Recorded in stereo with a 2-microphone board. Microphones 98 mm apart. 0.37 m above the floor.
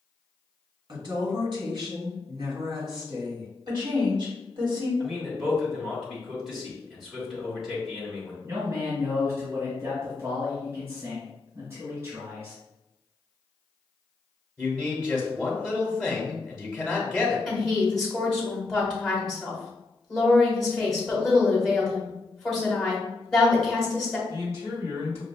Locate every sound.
0.9 s a woman speaking: 45° right (ahead or behind), 1.6 m
3.7 s a woman speaking: 50° right (ahead or behind), 1.9 m
5.0 s a man speaking: 5° right (ahead or behind), 1.5 m
8.4 s a man speaking: 35° right (ahead or behind), 1.8 m
14.6 s a man speaking: centre (ahead or behind), 1.4 m
17.5 s a woman speaking: 5° left (ahead or behind), 1.3 m
24.3 s a man speaking: 35° right (ahead or behind), 2.0 m